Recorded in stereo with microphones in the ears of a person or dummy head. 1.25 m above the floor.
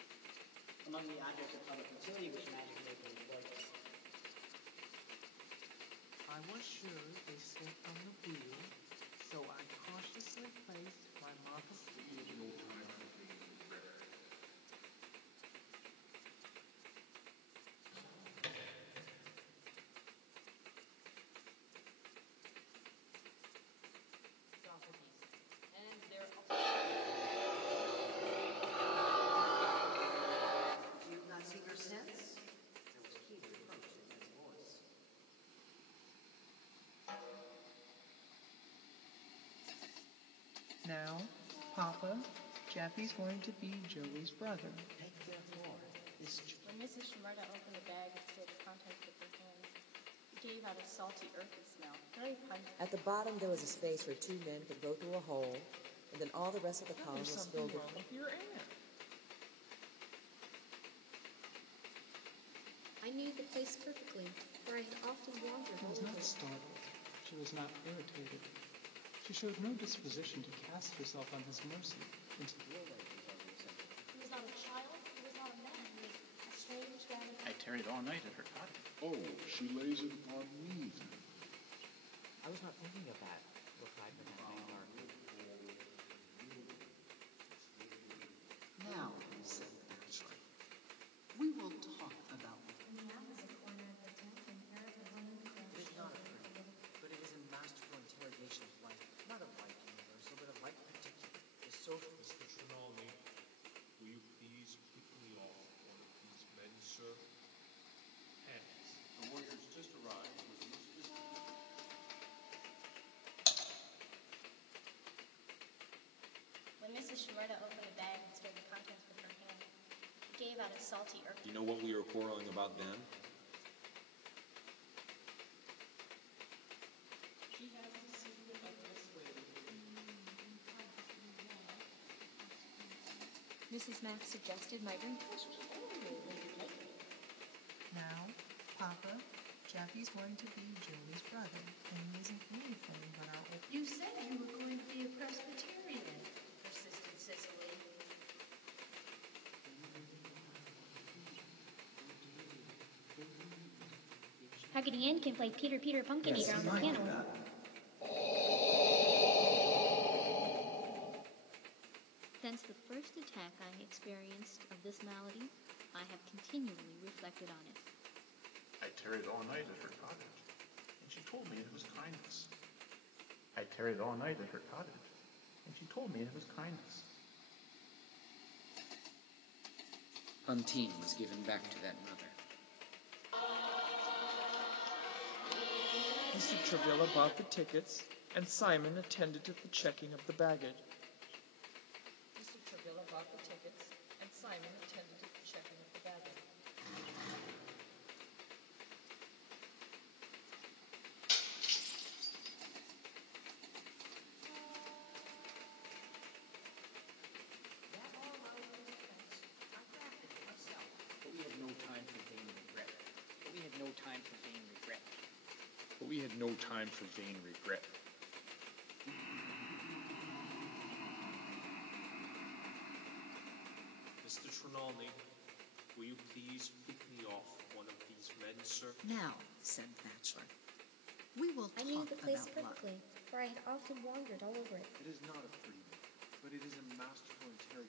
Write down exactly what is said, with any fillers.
Among the objects of public utility which magic may be employed for. I was sure they stepped on the wheel, so I cautiously placed my mop of... Leave no time for being prepared. Socrates. And there also... You've not seen her since? There was keen reproach in his voice. Now, Papa, Jappy's going to be Joey's brother. Beg therefore, this... When Missus Shimerda opened the bag and displayed the contents with her hands, it gave out a salty, earthy smell, very pungent. At the bottom there was a space where two men could go through a hole, and then all the rest of the column was filled with... There's something wrong with your aunt. I knew the place perfectly, for I had often wandered all over. She was not startled. She was not irritated. She showed no disposition to cast herself on his mercy into the light. He was not a child, he was not a man, he was a strange man. I tarried all night at her cottage. Oh, she lays it upon me then. I was not thinking of that, replied Madame Danglars. Now, said Bachelor, we will talk about it. In the opposite corner of the tent, an Arab woman crouched. It is not a prayer, but it is a masterful interrogation of life. Not of life universal, but of life particular. The social... Mister Trinaldi, will you please pick me off one of these men, sir? Hands. The warriors just arrived with Mistress... When Missus Shimerda opened the bag and displayed the contents with her hand, it gave out a salty earth. You know what we were quarreling about then? She has the secret of this way. Missus Mack suggested my drink fresh tea earlier, Lady Blakely. Now, Papa, Jappy's going to be Joey's brother, and he isn't anything but our old... You said you were going to be a Presbyterian, persisted Cicely. Raggedy Ann can play Peter Peter Pumpkin Eater on the piano. Since the first attack I experienced of this malady, I have continually reflected on it. I tarried all night at her cottage, and she told me it was kindness. I tarried all night at her cottage, and she told me it was kindness. Untine was given back to that mother. Mister Travilla bought the tickets, and Simon attended to the checking of the baggage. Mister Travilla bought the tickets, and Simon attended to the checking of the baggage. That all lies in defense. I crafted it myself. But we had no time for vain regret. But we had no time for vain regret. But we had no time for vain regret. Mister Trinaldi, will you please pick me off one of these men, sir? Now, said Bachelor, we will talk about love. I knew the place perfectly, for I had often wandered all over it. It is not a pretty book, but it is a masterful interrogation.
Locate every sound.
0.8 s a man speaking: 45° left (ahead or behind), 3 m; by 3.5 s 50° left (ahead or behind), 5 m
3.6 s a squeak: 5° right (ahead or behind), 3 m
6.3 s a woman speaking: 55° left (ahead or behind), 0.8 m
11.9 s a man speaking: 50° left (ahead or behind), 7 m
17.9 s a drawer: 80° left, 6 m
24.6 s a man speaking: 50° left (ahead or behind), 4 m
26.5 s a zipper: centre (ahead or behind), 2 m
30.9 s a man speaking: 75° left (ahead or behind), 7.5 m
37.1 s a snare drum: 75° left (ahead or behind), 4.5 m
40.8 s a woman speaking: 10° right (ahead or behind), 1.2 m
45.0 s a man speaking: 60° left (ahead or behind), 3.5 m
46.6 s a woman speaking: 20° right (ahead or behind), 1.6 m
52.8 s a woman speaking: 15° right (ahead or behind), 0.6 m
57.0 s a woman speaking: 20° left (ahead or behind), 1.2 m
63.0 s a woman speaking: 55° right (ahead or behind), 0.8 m
65.8 s a woman speaking: 40° left (ahead or behind), 1.9 m
72.7 s a man speaking: 10° right (ahead or behind), 2.5 m
74.1 s a woman speaking: 20° left (ahead or behind), 4 m
77.5 s a man speaking: 5° right (ahead or behind), 1.0 m
79.0 s a man speaking: 5° right (ahead or behind), 1.5 m
82.4 s a man speaking: 40° left (ahead or behind), 0.8 m
84.1 s a man speaking: 70° left (ahead or behind), 7.5 m
88.8 s a woman speaking: 25° right (ahead or behind), 2.5 m
92.8 s a woman speaking: 75° left (ahead or behind), 6 m
95.7 s a man speaking: 30° right (ahead or behind), 2 m
102.2 s a man speaking: 50° right (ahead or behind), 1.8 m
109.2 s a man speaking: 55° left (ahead or behind), 2.5 m
113.5 s typing on a keyboard: 65° left (ahead or behind), 2 m
116.8 s a woman speaking: 45° right (ahead or behind), 2 m
121.4 s a man speaking: 30° right (ahead or behind), 0.9 m
127.5 s a woman speaking: 50° left (ahead or behind), 8 m
129.7 s a woman speaking: 45° left (ahead or behind), 9.5 m
133.7 s a woman speaking: 20° right (ahead or behind), 0.7 m
135.3 s a woman speaking: 35° left (ahead or behind), 6 m
137.9 s a woman speaking: 80° right, 0.8 m
143.7 s a woman speaking: 55° right (ahead or behind), 2.5 m
149.7 s a woman speaking: 55° left (ahead or behind), 9.5 m
154.7 s a woman speaking: 40° right (ahead or behind), 0.6 m
156.2 s a man speaking: 75° left (ahead or behind), 6 m
158.0 s breathing: 15° left (ahead or behind), 0.9 m
162.4 s a woman speaking: centre (ahead or behind), 0.5 m
168.8 s a man speaking: 70° left (ahead or behind), 1.8 m
173.6 s a man speaking: 20° left (ahead or behind), 0.6 m
180.5 s a man speaking: 50° left (ahead or behind), 0.7 m
183.3 s singing: 30° left (ahead or behind), 0.8 m
186.3 s a woman speaking: 65° left (ahead or behind), 0.5 m
192.4 s a woman speaking: 50° right (ahead or behind), 1.8 m
196.8 s a rattle: 65° left (ahead or behind), 5.5 m
201.3 s breaking glass: 45° left (ahead or behind), 3.5 m
207.9 s a man speaking: 80° left, 6.5 m
211.2 s a man speaking: 20° right (ahead or behind), 1.6 m
213.4 s a man speaking: 5° right (ahead or behind), 0.9 m
216.0 s a man speaking: 5° left (ahead or behind), 0.5 m
219.1 s laughter: 45° left (ahead or behind), 9 m
224.2 s a man speaking: 80° left, 1.9 m
229.0 s a woman speaking: 65° left (ahead or behind), 0.5 m
231.8 s a woman speaking: 40° right (ahead or behind), 0.6 m
235.0 s a man speaking: 5° left (ahead or behind), 1.2 m